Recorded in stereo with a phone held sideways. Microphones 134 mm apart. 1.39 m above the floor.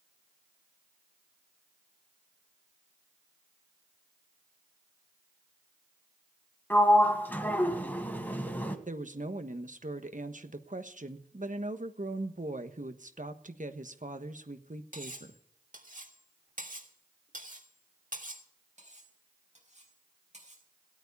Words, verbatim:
There was no one in the store to answer the question but an overgrown boy who had stopped to get his father's weekly paper.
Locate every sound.
6.7 s a sliding door: 15° left (ahead or behind), 1.7 m
8.9 s a woman speaking: 70° right (ahead or behind), 1.3 m
14.9 s cutlery clinking: 75° right (ahead or behind), 3 m
18.8 s cutlery clinking: 60° right (ahead or behind), 5 m